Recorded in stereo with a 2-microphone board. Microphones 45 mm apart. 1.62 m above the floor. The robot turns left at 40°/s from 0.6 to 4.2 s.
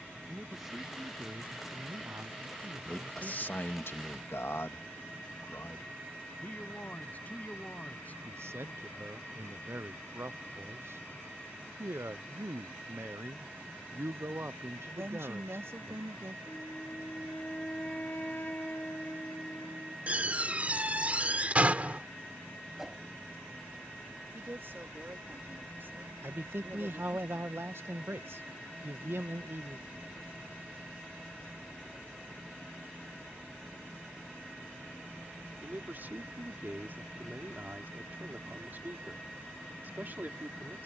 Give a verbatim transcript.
Make a sign to me, God, he cried. To your warrants, to your warrants, he said to her in a very gruff voice. Here, you, Mary, you go up into the then garret. Then she nestled in against He did so very complimentiously. I bethink me how at our last embrace you vehemently You may perceive from the gaze of too many eyes that turn upon the speaker, especially if you permit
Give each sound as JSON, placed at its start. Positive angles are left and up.
{"t": 0.3, "sound": "a man speaking", "azimuth_deg": -10}
{"t": 2.9, "sound": "a man speaking", "azimuth_deg": 155}
{"t": 6.4, "sound": "a man speaking", "side_deg": 40}
{"t": 8.2, "sound": "a man speaking", "side_deg": -70}
{"t": 15.0, "sound": "a woman speaking", "side_deg": -75}
{"t": 16.5, "sound": "a flute", "side_deg": 45}
{"t": 20.1, "sound": "a door slam", "side_deg": -30}
{"t": 22.8, "sound": "a whoosh", "side_deg": -10}
{"t": 24.3, "sound": "a woman speaking", "side_deg": -55}
{"t": 26.2, "sound": "a man speaking", "side_deg": -65}
{"t": 35.6, "sound": "a man speaking", "side_deg": -50}